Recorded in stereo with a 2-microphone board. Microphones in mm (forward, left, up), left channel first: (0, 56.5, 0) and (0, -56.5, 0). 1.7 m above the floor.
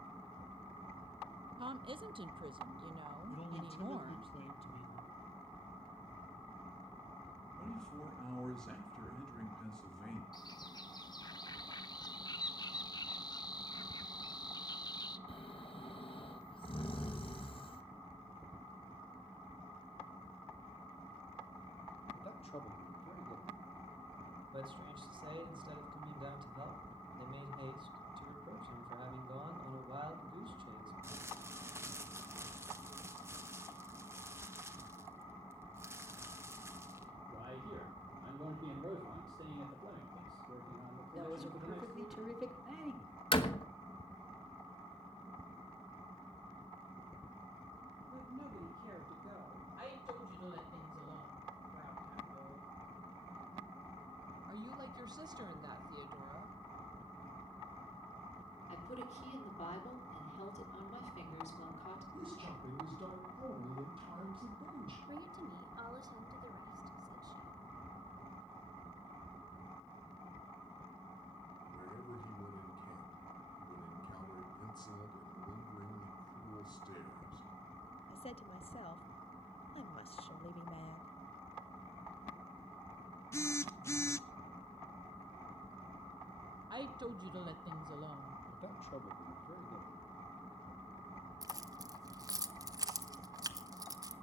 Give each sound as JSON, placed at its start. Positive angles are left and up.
{"t": 1.6, "sound": "a woman speaking", "side_deg": -50, "distance_m": 0.7}
{"t": 3.3, "sound": "a man speaking", "side_deg": 60, "distance_m": 2.0}
{"t": 7.6, "sound": "a man speaking", "side_deg": 5, "distance_m": 3.5}
{"t": 10.3, "sound": "a bird", "side_deg": 35, "distance_m": 1.0}
{"t": 15.3, "sound": "snoring", "side_deg": 50, "distance_m": 1.5}
{"t": 22.1, "sound": "a man speaking", "side_deg": 60, "distance_m": 3.0}
{"t": 24.5, "sound": "a man speaking", "side_deg": -45, "distance_m": 3.0}
{"t": 31.0, "sound": "crumpling", "side_deg": -20, "distance_m": 1.5}
{"t": 37.3, "sound": "a man speaking", "side_deg": -35, "distance_m": 4.5}
{"t": 41.1, "sound": "a man speaking", "side_deg": -5, "distance_m": 4.0}
{"t": 43.3, "sound": "a door slam", "side_deg": 50, "distance_m": 1.5}
{"t": 48.0, "sound": "a woman speaking", "side_deg": -40, "distance_m": 3.5}
{"t": 49.8, "sound": "a woman speaking", "side_deg": -30, "distance_m": 7.0}
{"t": 54.5, "sound": "a woman speaking", "side_deg": -35, "distance_m": 2.0}
{"t": 58.7, "sound": "a woman speaking", "side_deg": 75, "distance_m": 5.5}
{"t": 62.1, "sound": "a man speaking", "side_deg": -50, "distance_m": 4.0}
{"t": 65.1, "sound": "a woman speaking", "side_deg": -35, "distance_m": 1.9}
{"t": 71.7, "sound": "a man speaking", "side_deg": 40, "distance_m": 4.0}
{"t": 78.1, "sound": "a woman speaking", "side_deg": 60, "distance_m": 0.9}
{"t": 83.3, "sound": "a phone buzzing", "side_deg": 25, "distance_m": 0.5}
{"t": 86.7, "sound": "a woman speaking", "side_deg": -40, "distance_m": 0.9}
{"t": 88.5, "sound": "a man speaking", "side_deg": 65, "distance_m": 1.9}
{"t": 91.4, "sound": "keys jangling", "side_deg": -30, "distance_m": 0.8}